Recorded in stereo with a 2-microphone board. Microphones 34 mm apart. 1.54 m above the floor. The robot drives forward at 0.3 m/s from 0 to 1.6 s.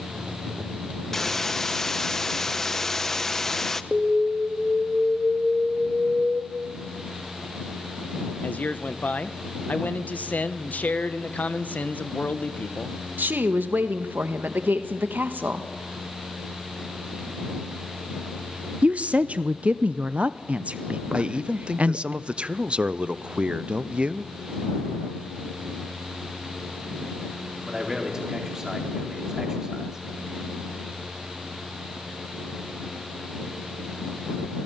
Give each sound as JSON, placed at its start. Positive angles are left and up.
{"t": 1.1, "sound": "a hiss", "side_deg": 10, "distance_m": 0.9}
{"t": 3.9, "sound": "an alarm", "side_deg": 0, "distance_m": 2.5}
{"t": 8.4, "sound": "a man speaking", "side_deg": 55, "distance_m": 1.0}
{"t": 13.2, "sound": "a woman speaking", "side_deg": -65, "distance_m": 1.4}
{"t": 18.8, "sound": "a woman speaking", "side_deg": -40, "distance_m": 0.5}
{"t": 21.1, "sound": "a man speaking", "side_deg": -35, "distance_m": 0.6}
{"t": 27.7, "sound": "a man speaking", "side_deg": -15, "distance_m": 4.0}